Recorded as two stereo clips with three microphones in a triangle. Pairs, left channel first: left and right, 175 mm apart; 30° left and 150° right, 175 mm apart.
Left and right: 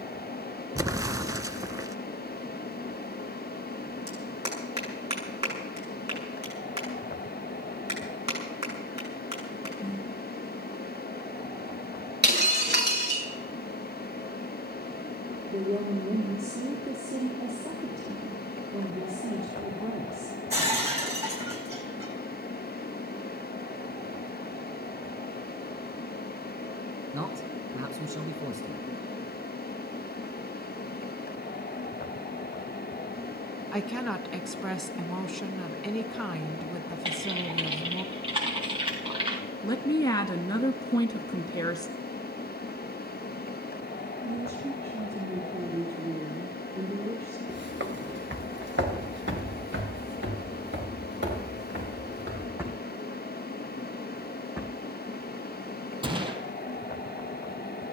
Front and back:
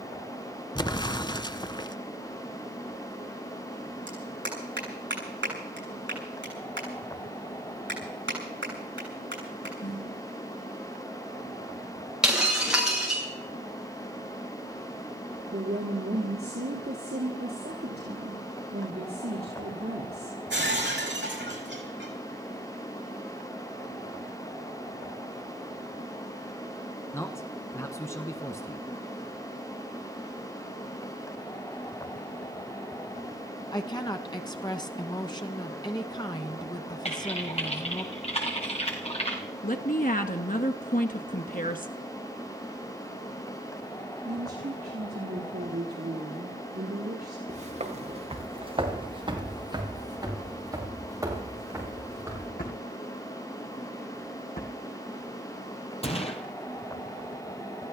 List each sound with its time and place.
0.8 s an explosion: 25° right, 0.6 m
4.1 s a clap: 145° right, 7 m
9.8 s a snare drum: 30° left, 8 m
12.2 s breaking glass: 65° right, 6.5 m
15.5 s a woman speaking: 125° right, 5 m
20.5 s breaking glass: 145° right, 5 m
27.1 s a man speaking: 35° right, 1.3 m
33.7 s a woman speaking: 5° left, 1.2 m
37.0 s typing on a keyboard: 25° right, 4 m
39.6 s a woman speaking: 30° left, 1.5 m
44.2 s a woman speaking: 140° right, 2.5 m
47.5 s footsteps: 100° right, 2.5 m; by 52.5 s 75° right, 6 m
52.6 s a drawer: 10° right, 2.5 m
56.0 s a gunshot: 25° right, 1.6 m